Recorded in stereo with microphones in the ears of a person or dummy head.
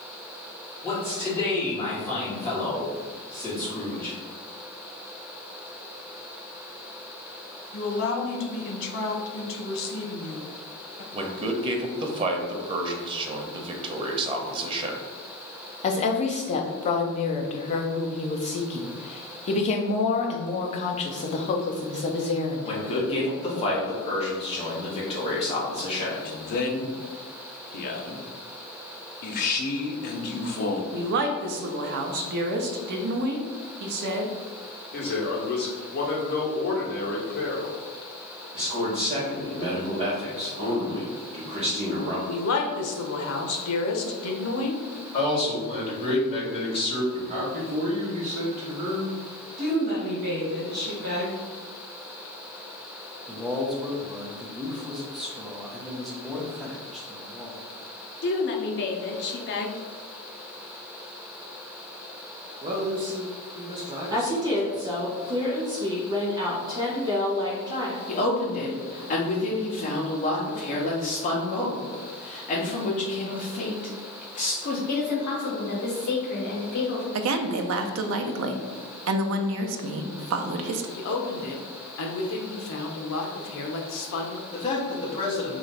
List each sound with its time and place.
0.8 s a man speaking: 15° left (ahead or behind), 2.0 m
7.7 s a woman speaking: 70° left (ahead or behind), 0.9 m
11.1 s a man speaking: 30° right (ahead or behind), 0.7 m
15.8 s a woman speaking: 40° left (ahead or behind), 0.6 m
22.6 s a man speaking: 35° left (ahead or behind), 1.1 m
26.2 s a man speaking: 55° left (ahead or behind), 0.8 m
30.9 s a woman speaking: 60° right (ahead or behind), 0.6 m
34.9 s a man speaking: 55° left (ahead or behind), 1.4 m
38.5 s a man speaking: 35° right (ahead or behind), 1.6 m
42.3 s a woman speaking: 85° left, 0.9 m
45.1 s a man speaking: 35° left (ahead or behind), 1.8 m
47.1 s a man speaking: 35° right (ahead or behind), 1.4 m
49.6 s a woman speaking: 50° right (ahead or behind), 1.7 m
53.3 s a man speaking: centre (ahead or behind), 0.6 m
58.2 s a woman speaking: 55° left (ahead or behind), 0.6 m
62.6 s a man speaking: 25° right (ahead or behind), 0.7 m
64.1 s a woman speaking: 20° right (ahead or behind), 1.5 m
68.1 s a woman speaking: 40° left (ahead or behind), 1.4 m
74.9 s a woman speaking: 60° left (ahead or behind), 1.5 m
77.2 s a woman speaking: 75° right (ahead or behind), 0.6 m
81.0 s a woman speaking: 80° left, 0.8 m
84.5 s a man speaking: 30° left (ahead or behind), 1.4 m